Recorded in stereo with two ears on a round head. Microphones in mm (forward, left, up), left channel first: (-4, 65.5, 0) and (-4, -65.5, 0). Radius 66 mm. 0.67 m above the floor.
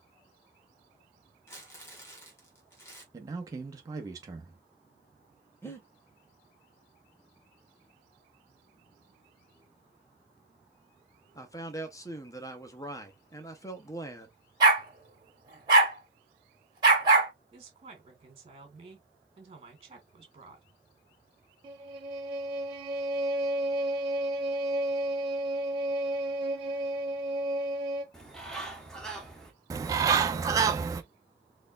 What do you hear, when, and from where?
1.5 s crumpling: 20° left (ahead or behind), 1.6 m
3.1 s a man speaking: 25° right (ahead or behind), 0.8 m
5.6 s breathing: 15° left (ahead or behind), 1.1 m
11.3 s a man speaking: 25° left (ahead or behind), 0.8 m
14.6 s a dog barking: 30° right (ahead or behind), 2.0 m
17.5 s a woman speaking: 40° right (ahead or behind), 2.5 m
21.6 s a violin: 40° right (ahead or behind), 1.2 m
28.1 s a bird: 5° left (ahead or behind), 1.0 m
29.7 s a bird: 20° right (ahead or behind), 0.5 m